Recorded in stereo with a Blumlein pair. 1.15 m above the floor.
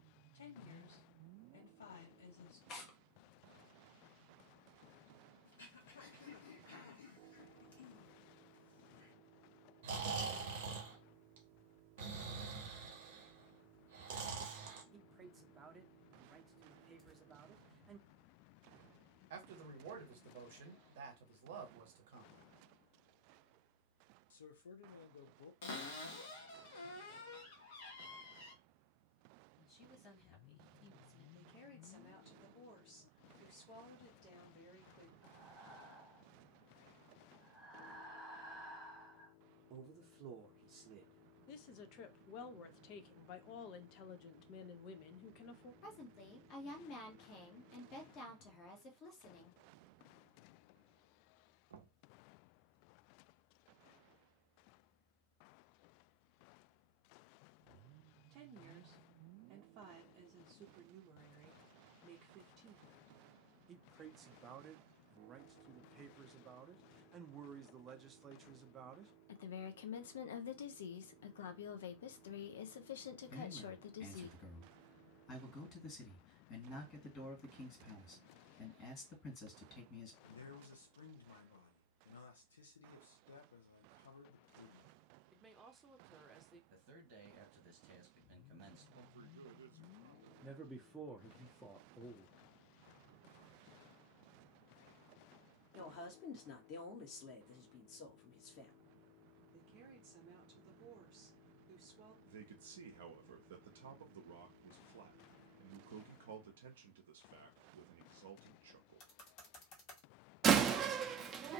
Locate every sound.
0.3 s a woman speaking: 65° left, 1.5 m
2.7 s tearing paper: 35° left, 0.7 m
5.5 s throat clearing: 65° left, 0.9 m
9.8 s snoring: 55° right, 1.1 m
14.9 s a man speaking: 20° right, 0.7 m
17.0 s tearing paper: 10° right, 0.8 m
19.3 s a man speaking: 55° right, 1.1 m
24.3 s a man speaking: 60° left, 0.8 m
25.6 s a cupboard door: 55° left, 0.8 m
29.6 s a woman speaking: 35° left, 1.8 m
31.3 s a woman speaking: 30° left, 1.4 m
35.2 s breathing: 10° left, 1.3 m
39.7 s a man speaking: 40° right, 0.8 m
41.5 s a woman speaking: 45° left, 0.6 m
45.8 s a woman speaking: 35° left, 1.0 m
51.7 s knocking: 65° right, 0.5 m
58.3 s a woman speaking: 35° right, 0.8 m
63.7 s a man speaking: 25° right, 0.6 m
69.3 s a woman speaking: 60° left, 0.6 m
73.3 s a man speaking: 35° left, 1.8 m
80.2 s a man speaking: 70° left, 0.8 m
85.3 s a woman speaking: 15° right, 0.8 m
86.7 s a man speaking: 45° right, 1.1 m
89.0 s a man speaking: 65° right, 0.6 m
90.4 s a man speaking: 5° right, 0.7 m
95.8 s a woman speaking: 40° left, 1.1 m
99.5 s a woman speaking: 40° right, 0.9 m
102.2 s a man speaking: 60° right, 0.6 m
109.0 s typing on a keyboard: 35° left, 1.2 m
110.4 s a door slam: 25° right, 0.6 m